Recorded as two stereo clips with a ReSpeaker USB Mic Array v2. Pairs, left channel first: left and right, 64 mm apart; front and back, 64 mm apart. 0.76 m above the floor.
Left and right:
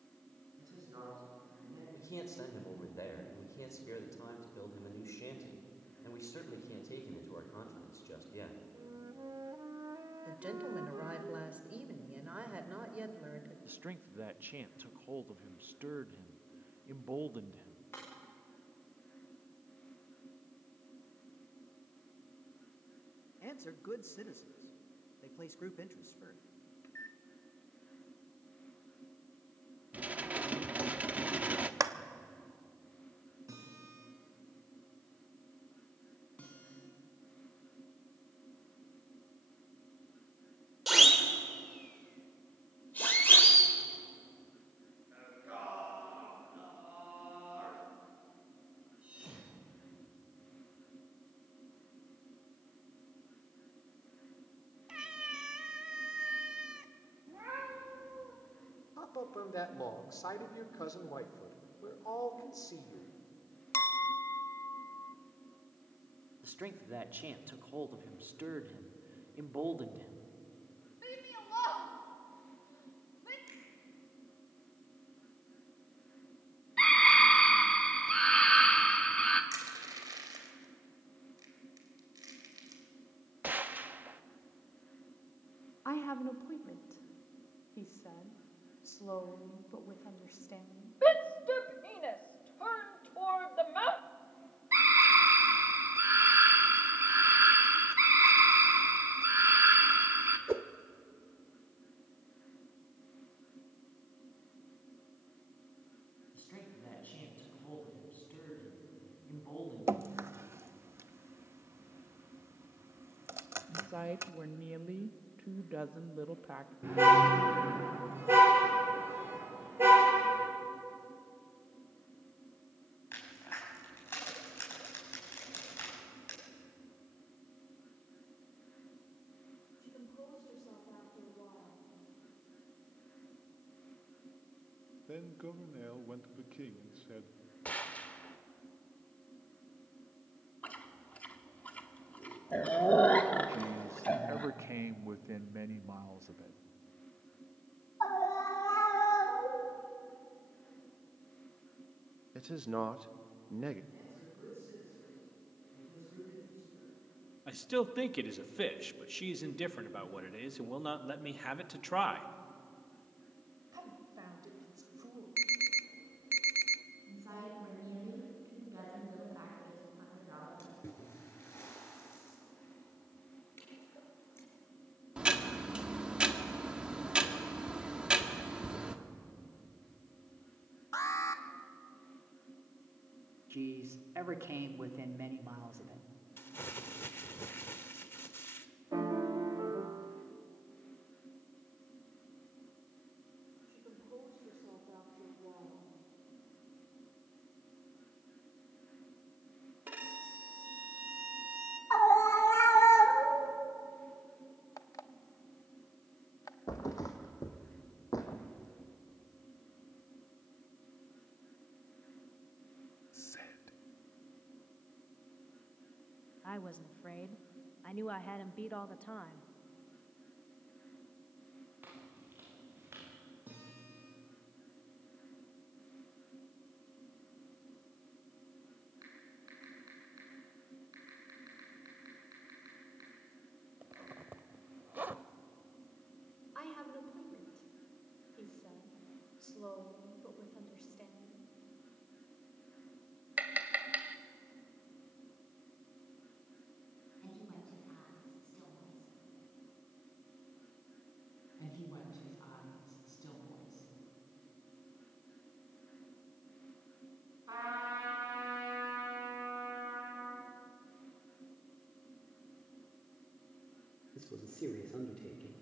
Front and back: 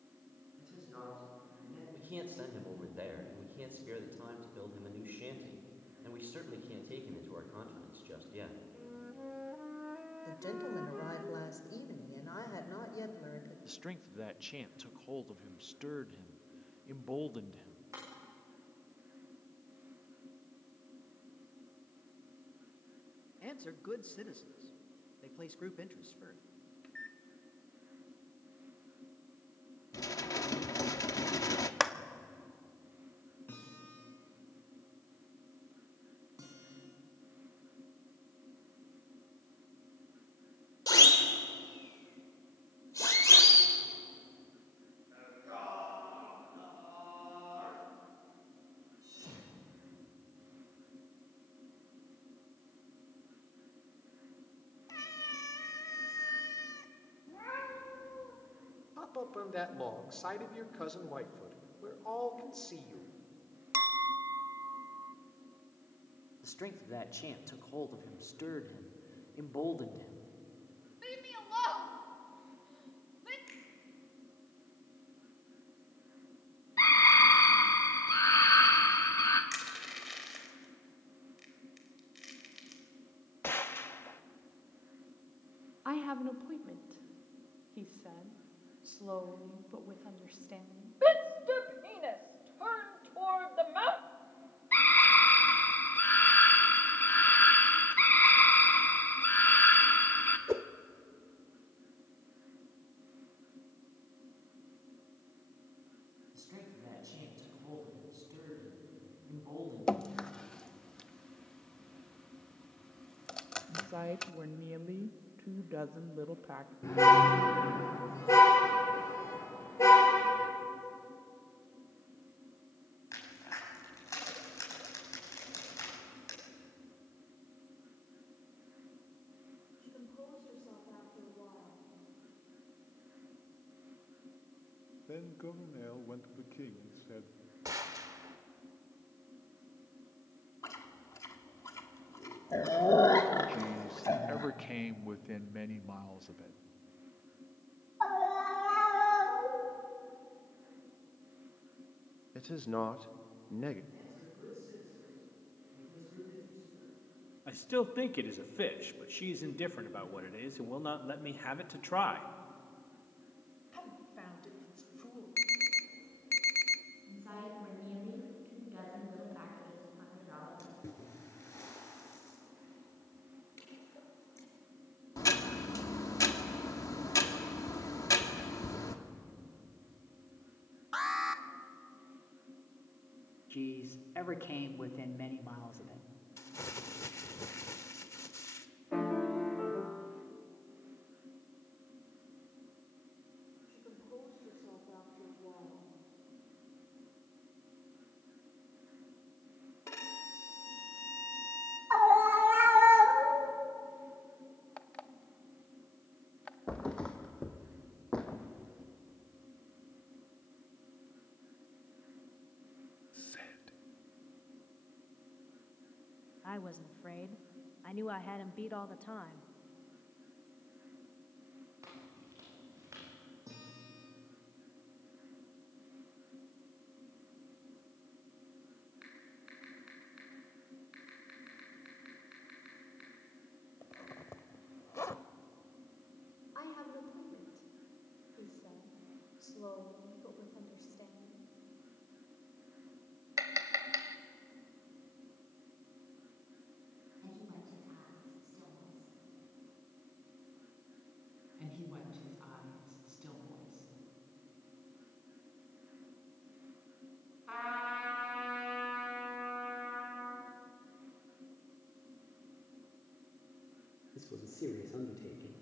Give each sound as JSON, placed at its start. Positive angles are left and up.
{"t": 0.6, "sound": "a man speaking", "azimuth_deg": -100, "distance_m": 10.0}
{"t": 1.9, "sound": "a man speaking", "azimuth_deg": 120, "distance_m": 3.5}
{"t": 8.7, "sound": "a flute", "azimuth_deg": -105, "distance_m": 0.9}
{"t": 10.2, "sound": "a woman speaking", "azimuth_deg": -20, "distance_m": 2.5}
{"t": 13.7, "sound": "a man speaking", "azimuth_deg": -105, "distance_m": 0.6}
{"t": 17.9, "sound": "breaking glass", "azimuth_deg": 140, "distance_m": 9.5}
{"t": 23.4, "sound": "a man speaking", "azimuth_deg": 60, "distance_m": 0.9}
{"t": 26.8, "sound": "a microwave", "azimuth_deg": 70, "distance_m": 0.8}
{"t": 29.9, "sound": "dishes clattering", "azimuth_deg": -25, "distance_m": 0.9}
{"t": 31.8, "sound": "a clap", "azimuth_deg": -95, "distance_m": 0.9}
{"t": 33.5, "sound": "a guitar", "azimuth_deg": -60, "distance_m": 7.5}
{"t": 36.4, "sound": "a guitar", "azimuth_deg": 155, "distance_m": 5.0}
{"t": 40.9, "sound": "a siren", "azimuth_deg": -5, "distance_m": 3.0}
{"t": 45.1, "sound": "singing", "azimuth_deg": -150, "distance_m": 10.0}
{"t": 49.0, "sound": "a thud", "azimuth_deg": -160, "distance_m": 6.0}
{"t": 54.9, "sound": "a cat meowing", "azimuth_deg": -15, "distance_m": 1.3}
{"t": 57.3, "sound": "a cat meowing", "azimuth_deg": -40, "distance_m": 7.0}
{"t": 59.0, "sound": "a man speaking", "azimuth_deg": 80, "distance_m": 1.9}
{"t": 63.7, "sound": "a clink", "azimuth_deg": 135, "distance_m": 0.5}
{"t": 66.4, "sound": "a man speaking", "azimuth_deg": -35, "distance_m": 1.5}
{"t": 71.0, "sound": "a shout", "azimuth_deg": 85, "distance_m": 1.6}
{"t": 73.5, "sound": "a finger snap", "azimuth_deg": -85, "distance_m": 6.0}
{"t": 76.8, "sound": "a scream", "azimuth_deg": 15, "distance_m": 1.3}
{"t": 79.5, "sound": "crushing", "azimuth_deg": -90, "distance_m": 3.5}
{"t": 83.4, "sound": "a gunshot", "azimuth_deg": -40, "distance_m": 0.8}
{"t": 85.8, "sound": "a woman speaking", "azimuth_deg": 115, "distance_m": 1.4}
{"t": 91.0, "sound": "a shout", "azimuth_deg": 140, "distance_m": 0.6}
{"t": 94.7, "sound": "a scream", "azimuth_deg": -55, "distance_m": 1.6}
{"t": 100.5, "sound": "a whoosh", "azimuth_deg": -140, "distance_m": 0.7}
{"t": 106.3, "sound": "a man speaking", "azimuth_deg": 155, "distance_m": 6.5}
{"t": 109.9, "sound": "dripping", "azimuth_deg": -75, "distance_m": 0.6}
{"t": 113.7, "sound": "a woman speaking", "azimuth_deg": -150, "distance_m": 0.6}
{"t": 116.8, "sound": "a car horn", "azimuth_deg": -40, "distance_m": 5.5}
{"t": 123.1, "sound": "a crack", "azimuth_deg": 35, "distance_m": 5.5}
{"t": 129.8, "sound": "a woman speaking", "azimuth_deg": 60, "distance_m": 4.0}
{"t": 135.1, "sound": "a man speaking", "azimuth_deg": -25, "distance_m": 1.1}
{"t": 137.7, "sound": "a gunshot", "azimuth_deg": 155, "distance_m": 1.5}
{"t": 140.6, "sound": "chewing", "azimuth_deg": 25, "distance_m": 1.5}
{"t": 143.5, "sound": "a man speaking", "azimuth_deg": -95, "distance_m": 0.6}
{"t": 148.0, "sound": "a scream", "azimuth_deg": 75, "distance_m": 1.3}
{"t": 152.3, "sound": "a man speaking", "azimuth_deg": -35, "distance_m": 0.6}
{"t": 153.9, "sound": "a man speaking", "azimuth_deg": -140, "distance_m": 8.0}
{"t": 157.5, "sound": "a man speaking", "azimuth_deg": 10, "distance_m": 1.1}
{"t": 163.7, "sound": "a woman speaking", "azimuth_deg": -75, "distance_m": 3.0}
{"t": 165.4, "sound": "an alarm", "azimuth_deg": -40, "distance_m": 0.7}
{"t": 167.1, "sound": "a woman speaking", "azimuth_deg": -125, "distance_m": 7.0}
{"t": 170.6, "sound": "a splash", "azimuth_deg": 40, "distance_m": 4.5}
{"t": 175.2, "sound": "ticking", "azimuth_deg": -15, "distance_m": 1.6}
{"t": 180.9, "sound": "an alarm", "azimuth_deg": 100, "distance_m": 1.2}
{"t": 183.5, "sound": "a man speaking", "azimuth_deg": -50, "distance_m": 1.6}
{"t": 186.4, "sound": "crumpling", "azimuth_deg": 40, "distance_m": 1.0}
{"t": 188.9, "sound": "a piano", "azimuth_deg": -85, "distance_m": 1.2}
{"t": 193.7, "sound": "a woman speaking", "azimuth_deg": -55, "distance_m": 2.5}
{"t": 199.9, "sound": "a violin", "azimuth_deg": -35, "distance_m": 1.9}
{"t": 201.9, "sound": "a scream", "azimuth_deg": 125, "distance_m": 2.5}
{"t": 204.8, "sound": "an alarm clock", "azimuth_deg": 70, "distance_m": 0.7}
{"t": 206.7, "sound": "a thud", "azimuth_deg": 75, "distance_m": 2.0}
{"t": 213.1, "sound": "whispering", "azimuth_deg": 60, "distance_m": 0.8}
{"t": 216.4, "sound": "a woman speaking", "azimuth_deg": 45, "distance_m": 0.8}
{"t": 221.8, "sound": "footsteps", "azimuth_deg": -145, "distance_m": 9.5}
{"t": 223.5, "sound": "a guitar", "azimuth_deg": -150, "distance_m": 8.5}
{"t": 229.0, "sound": "typing on a keyboard", "azimuth_deg": -100, "distance_m": 8.5}
{"t": 233.8, "sound": "a zipper", "azimuth_deg": -35, "distance_m": 0.8}
{"t": 236.6, "sound": "a woman speaking", "azimuth_deg": 10, "distance_m": 3.0}
{"t": 243.4, "sound": "tapping", "azimuth_deg": -155, "distance_m": 1.4}
{"t": 247.2, "sound": "a woman speaking", "azimuth_deg": 165, "distance_m": 9.5}
{"t": 251.6, "sound": "a woman speaking", "azimuth_deg": 105, "distance_m": 7.5}
{"t": 257.5, "sound": "a trumpet", "azimuth_deg": -100, "distance_m": 7.0}
{"t": 264.1, "sound": "a man speaking", "azimuth_deg": 20, "distance_m": 2.0}